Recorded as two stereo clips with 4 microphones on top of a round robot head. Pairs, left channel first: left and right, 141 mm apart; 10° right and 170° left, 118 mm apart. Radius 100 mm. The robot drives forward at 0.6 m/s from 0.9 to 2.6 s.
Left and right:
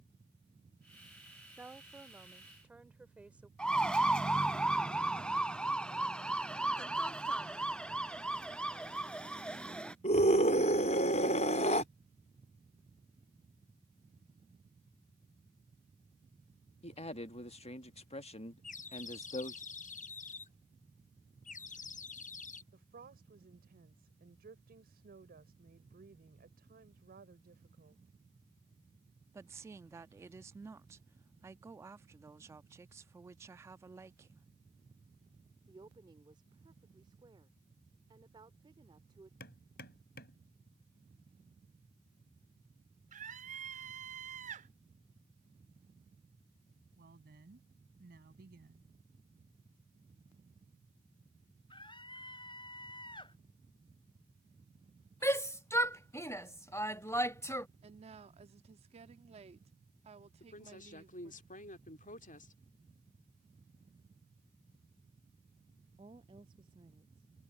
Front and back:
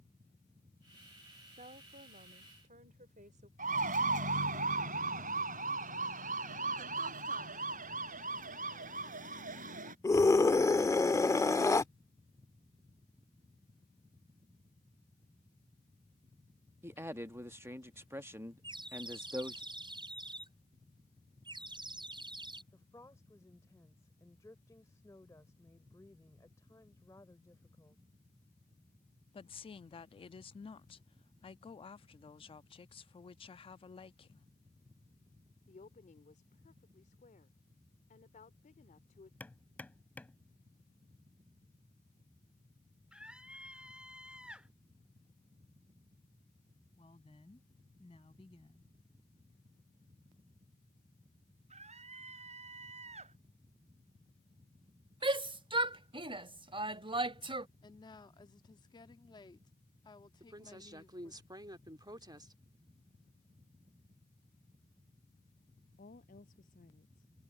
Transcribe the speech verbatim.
Belle, for a moment, turned her face away. He added with a strange expression, and as though he... The frost was intense, and drifting snow dust made breathing at times rather difficult. But seeing that it is not, I go after those objects for which I have a liking. The opening was perfectly square, and about big enough to... Well then, now begin. Mister Penis, I'd like to... And now, as it is getting late, I will take Princess Jacqueline sprang up in protest. All else was silent,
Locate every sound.
1.6 s a woman speaking: 170° right
3.6 s a siren: 175° left
10.0 s a scream: 50° left
16.8 s a man speaking: 105° left
18.6 s a bird: 120° left
22.7 s a woman speaking: 85° right
29.3 s a woman speaking: 25° right
35.7 s a woman speaking: 25° right
39.4 s hammering: 65° left
43.1 s a scream: 110° right
47.0 s a woman speaking: 70° right
51.7 s a scream: 145° left
55.2 s a shout: 155° left
57.8 s a woman speaking: 60° right
60.4 s a woman speaking: 115° left
66.0 s a woman speaking: 25° right